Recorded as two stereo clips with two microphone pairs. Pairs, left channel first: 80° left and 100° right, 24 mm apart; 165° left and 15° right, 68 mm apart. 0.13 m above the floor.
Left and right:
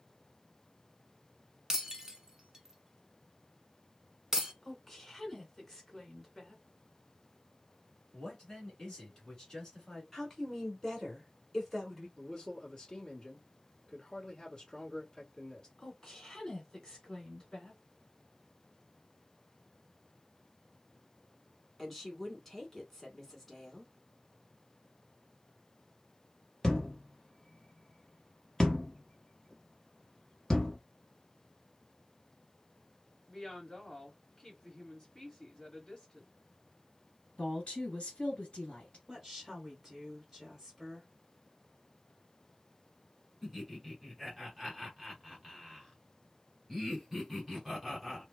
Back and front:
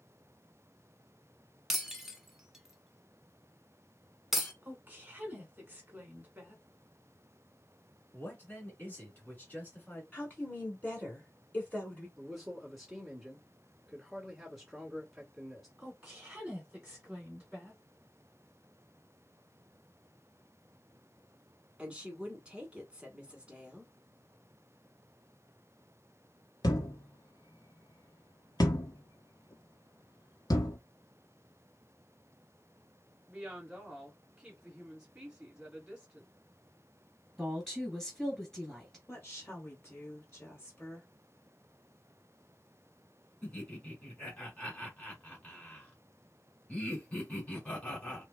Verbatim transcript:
Oh, Kenneth, exclaimed Beth. What then is it which justified... How do you mean better, if that would be... The whistle of a steam engine could hardly have a stronger effect than this. Oh, Kenneth, exclaimed Beth. And she wouldn't take it, said Missus Dale. Beyond all, keep the human species at a distance. Ball, too, was filled with delight. What shall we do, Jasper?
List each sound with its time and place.
1.7 s breaking glass: 90° right, 0.7 m
4.6 s a woman speaking: 15° left, 1.2 m
8.1 s a man speaking: 130° left, 1.7 m
10.1 s a woman speaking: 155° left, 1.7 m
12.2 s a man speaking: 70° left, 1.2 m
15.8 s a woman speaking: 50° left, 1.8 m
21.8 s a woman speaking: 15° left, 1.0 m
26.6 s a thud: 150° left, 0.8 m
33.3 s a woman speaking: 55° left, 1.6 m
37.4 s a woman speaking: 80° left, 1.5 m
39.1 s a woman speaking: 160° right, 1.3 m
43.4 s laughter: 170° right, 1.8 m